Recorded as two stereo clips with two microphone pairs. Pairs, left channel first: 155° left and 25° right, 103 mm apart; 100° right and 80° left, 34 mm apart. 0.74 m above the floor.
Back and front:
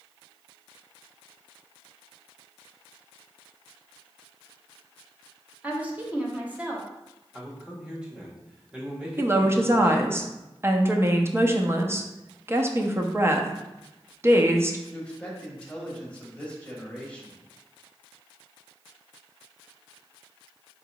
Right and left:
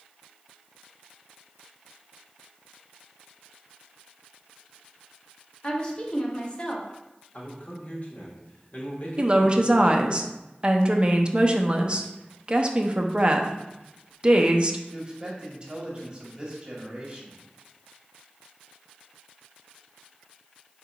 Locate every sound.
5.6 s a woman speaking: 85° right, 1.0 m
7.3 s a man speaking: 100° right, 1.3 m
9.2 s a woman speaking: 35° left, 0.6 m
14.9 s a man speaking: 90° left, 1.2 m